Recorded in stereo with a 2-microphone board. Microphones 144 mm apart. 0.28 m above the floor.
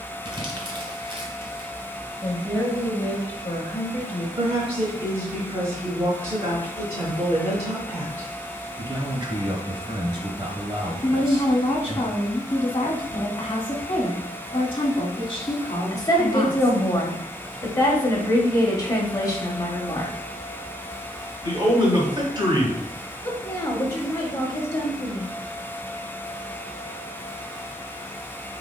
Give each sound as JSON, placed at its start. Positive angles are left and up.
{"t": 0.2, "sound": "crumpling", "side_deg": -35, "distance_m": 1.4}
{"t": 2.2, "sound": "a woman speaking", "side_deg": 25, "distance_m": 1.0}
{"t": 4.4, "sound": "a woman speaking", "side_deg": -45, "distance_m": 1.7}
{"t": 8.8, "sound": "a man speaking", "side_deg": -35, "distance_m": 1.1}
{"t": 11.0, "sound": "a woman speaking", "side_deg": 35, "distance_m": 1.5}
{"t": 15.9, "sound": "a woman speaking", "side_deg": 25, "distance_m": 1.0}
{"t": 21.4, "sound": "a man speaking", "side_deg": -35, "distance_m": 1.8}
{"t": 23.2, "sound": "a woman speaking", "side_deg": 20, "distance_m": 1.1}